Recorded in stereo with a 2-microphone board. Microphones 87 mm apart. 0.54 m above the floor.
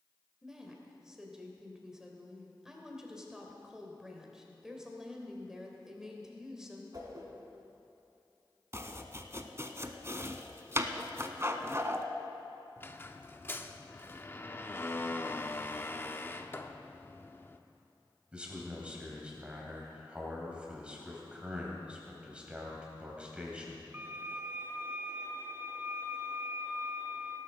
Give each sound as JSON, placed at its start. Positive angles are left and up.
{"t": 0.4, "sound": "a woman speaking", "side_deg": -5, "distance_m": 2.0}
{"t": 6.9, "sound": "a whoosh", "side_deg": -45, "distance_m": 3.0}
{"t": 8.7, "sound": "chopping", "side_deg": -30, "distance_m": 0.8}
{"t": 12.8, "sound": "a squeak", "side_deg": 25, "distance_m": 0.6}
{"t": 18.3, "sound": "a man speaking", "side_deg": -10, "distance_m": 3.0}
{"t": 23.9, "sound": "a violin", "side_deg": -25, "distance_m": 1.8}